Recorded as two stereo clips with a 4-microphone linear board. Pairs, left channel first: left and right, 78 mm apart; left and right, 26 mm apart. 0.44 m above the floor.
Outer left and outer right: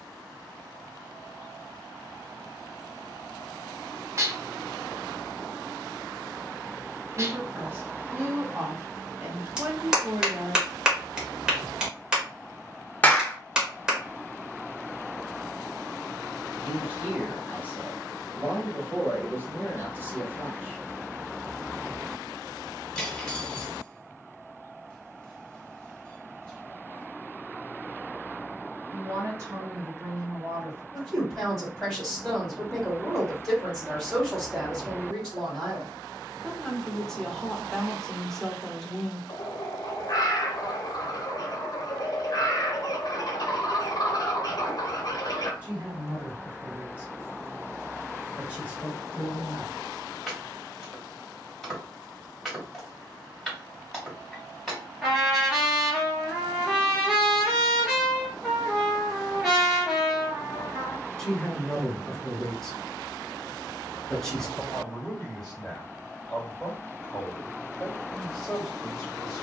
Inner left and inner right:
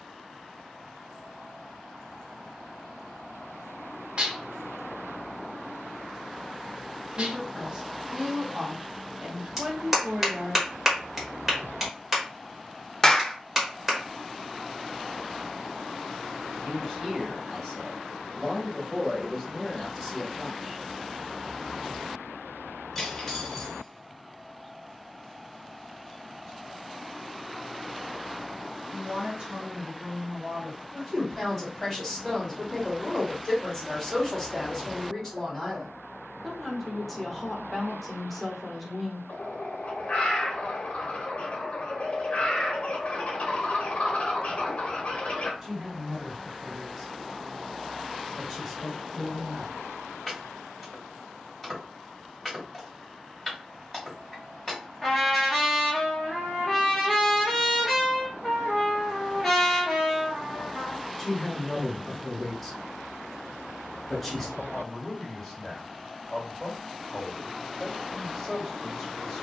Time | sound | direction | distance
4.2 | dishes clattering | 35° right (ahead or behind) | 0.5 m
7.0 | a woman speaking | 25° right (ahead or behind) | 0.7 m
9.6 | a clap | 10° right (ahead or behind) | 1.1 m
13.0 | a clap | 25° left (ahead or behind) | 0.7 m
16.6 | a man speaking | 25° right (ahead or behind) | 1.8 m
22.9 | cutlery clinking | 15° left (ahead or behind) | 1.7 m
28.9 | a woman speaking | 40° right (ahead or behind) | 1.9 m
30.9 | a woman speaking | centre (ahead or behind) | 1.9 m
36.4 | a woman speaking | 5° left (ahead or behind) | 0.7 m
39.3 | a bird | 60° left (ahead or behind) | 0.8 m
45.6 | a man speaking | 15° right (ahead or behind) | 1.8 m
50.3 | chopping | 5° left (ahead or behind) | 1.8 m
55.0 | a trumpet | centre (ahead or behind) | 1.4 m
61.2 | a man speaking | 5° left (ahead or behind) | 1.0 m
64.6 | a man speaking | 5° left (ahead or behind) | 1.9 m